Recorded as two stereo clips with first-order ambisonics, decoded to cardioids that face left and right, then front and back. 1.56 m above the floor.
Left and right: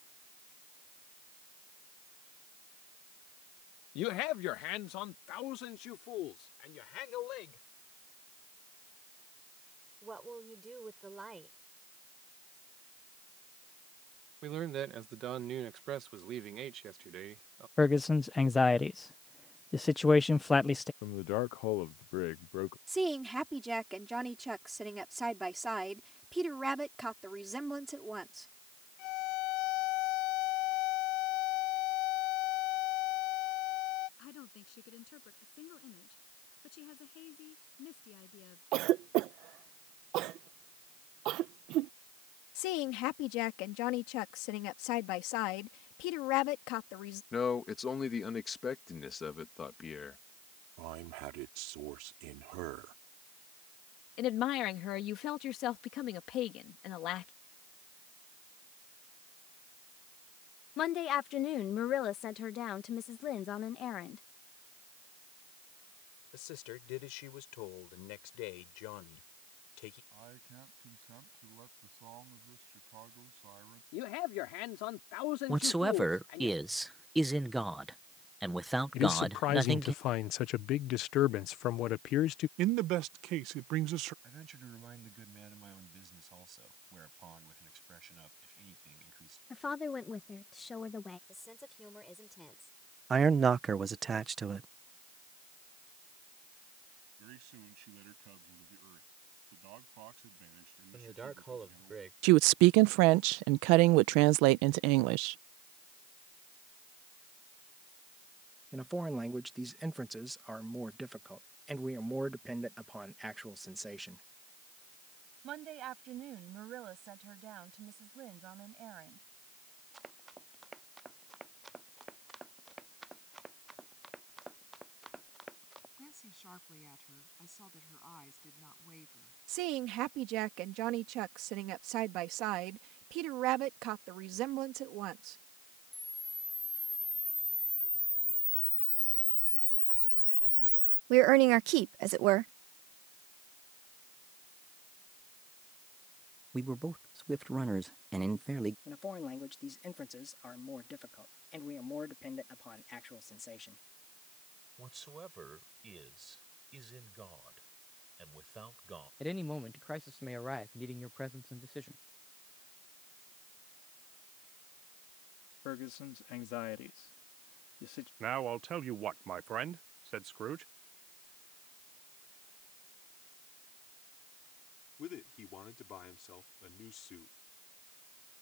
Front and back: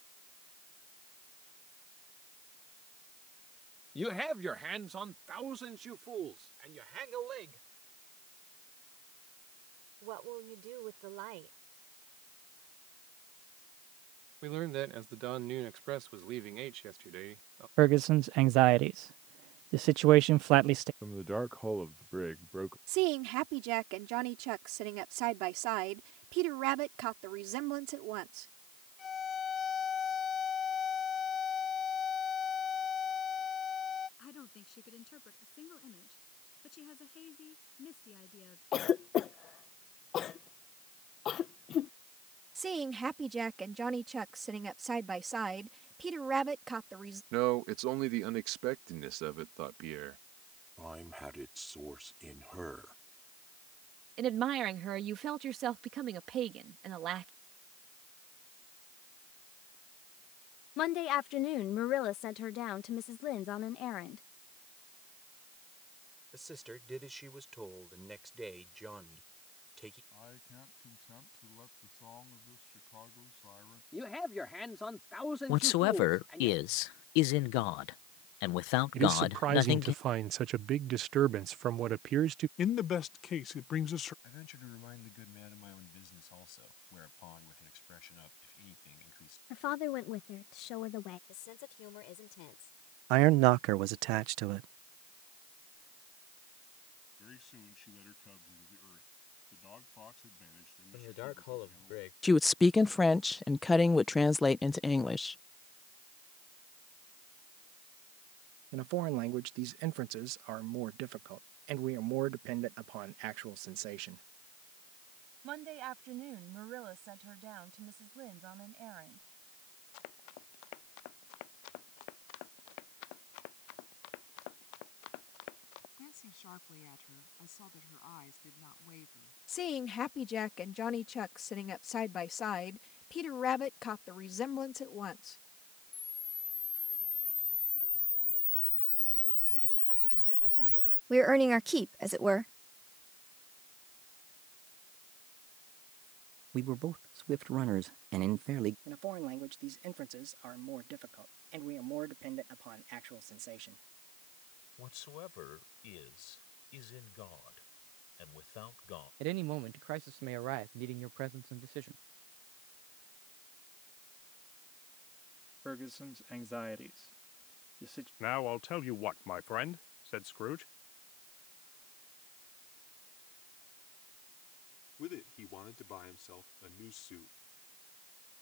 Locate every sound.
4.0 s a man speaking: 70° left; by 7.6 s 125° left
10.0 s a woman speaking: 170° right
14.4 s a man speaking: 145° right
17.8 s a man speaking: 165° left
21.0 s a man speaking: 95° left
22.9 s a woman speaking: 175° right
29.0 s a violin: 65° left
34.2 s a woman speaking: 55° left
38.7 s a cough: 55° right
42.5 s a woman speaking: 105° left
47.3 s a man speaking: 160° left
50.8 s a man speaking: 95° right
54.2 s a woman speaking: 130° left
60.8 s a woman speaking: 40° left
66.3 s a man speaking: 95° left
70.1 s a man speaking: 55° right
73.9 s a man speaking: 80° left
75.5 s a man speaking: 5° right
78.9 s a man speaking: 130° left
82.6 s a man speaking: 55° right
84.2 s a man speaking: 30° right
89.5 s a woman speaking: 15° left
91.3 s a woman speaking: 5° left
93.1 s a man speaking: 160° right
97.2 s a man speaking: 65° right
100.9 s a man speaking: 15° right
102.2 s a woman speaking: 80° right
108.7 s a man speaking: 175° right
115.4 s a woman speaking: 140° right
119.9 s running footsteps: 15° right; by 125.9 s straight ahead
126.0 s a woman speaking: 5° left
129.5 s a woman speaking: 60° right
135.9 s a camera shutter: 15° left
141.1 s a woman speaking: 95° right
146.5 s a man speaking: 170° right
148.8 s a man speaking: 160° left
154.8 s a man speaking: 15° right
159.2 s a man speaking: 175° left
165.7 s a man speaking: 90° left
168.2 s a man speaking: 35° right
175.0 s a man speaking: 40° left